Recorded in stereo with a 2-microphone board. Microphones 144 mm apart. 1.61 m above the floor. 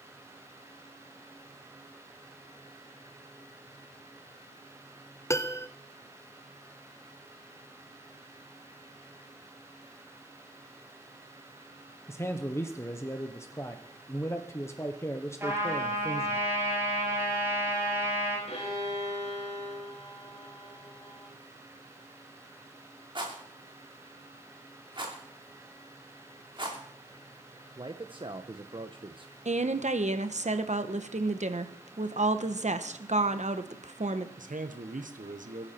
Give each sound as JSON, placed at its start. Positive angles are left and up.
{"t": 5.3, "sound": "a piano", "side_deg": 20, "distance_m": 0.6}
{"t": 12.1, "sound": "a man speaking", "side_deg": 20, "distance_m": 0.9}
{"t": 15.4, "sound": "a trumpet", "side_deg": -20, "distance_m": 7.5}
{"t": 18.5, "sound": "a violin", "side_deg": 50, "distance_m": 3.0}
{"t": 23.1, "sound": "a rattle", "side_deg": -35, "distance_m": 3.0}
{"t": 27.8, "sound": "a man speaking", "side_deg": -40, "distance_m": 0.8}
{"t": 29.4, "sound": "a woman speaking", "side_deg": -60, "distance_m": 1.1}
{"t": 34.4, "sound": "a man speaking", "side_deg": -75, "distance_m": 1.4}